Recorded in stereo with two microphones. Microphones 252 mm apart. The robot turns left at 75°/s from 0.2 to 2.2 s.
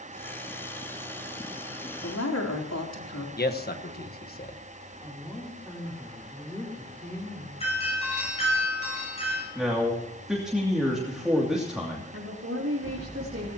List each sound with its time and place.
2.0 s a man speaking: 75° left (ahead or behind), 3.5 m; by 3.3 s 85° left, 3.5 m
3.4 s a man speaking: 40° left (ahead or behind), 1.4 m
5.0 s a woman speaking: 10° left (ahead or behind), 3.5 m
7.6 s a doorbell: 25° left (ahead or behind), 9.5 m
9.6 s a man speaking: 5° right (ahead or behind), 3 m
12.1 s a woman speaking: 60° right (ahead or behind), 3.5 m